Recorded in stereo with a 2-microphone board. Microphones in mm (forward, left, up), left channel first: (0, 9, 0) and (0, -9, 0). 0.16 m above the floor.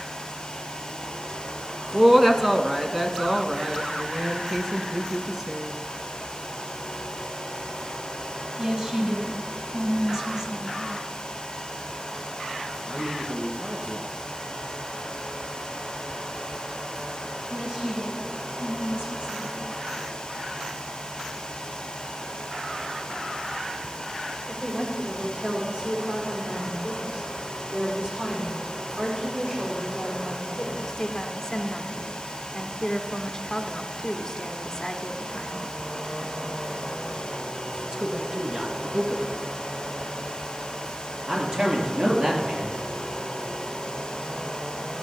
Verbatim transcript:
Oh, that's alright, that's alright. Man, Casey did do the same. Yes, she did. Oh, that's so sad. I need to be positive. Yes, she did. Oh, that's so sad. If we went to the hotel and see a car coming down the doors, where it was fine, or keep your shoulders low enough to do. Take out the seminar and clear for much cover up too, standing beside you at the time. Let's go back to the yacht. Open. I'm determined to know that man.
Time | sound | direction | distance
1.9 | a woman speaking | 20° right (ahead or behind) | 1.5 m
8.6 | a woman speaking | 35° right (ahead or behind) | 5 m
12.9 | a man speaking | 60° right (ahead or behind) | 2.5 m
17.5 | a woman speaking | 80° right | 7 m
24.5 | a woman speaking | 75° right (ahead or behind) | 7.5 m
30.9 | a woman speaking | 20° left (ahead or behind) | 1.2 m
37.9 | a man speaking | 50° right (ahead or behind) | 2.5 m
41.3 | a man speaking | 60° right (ahead or behind) | 4 m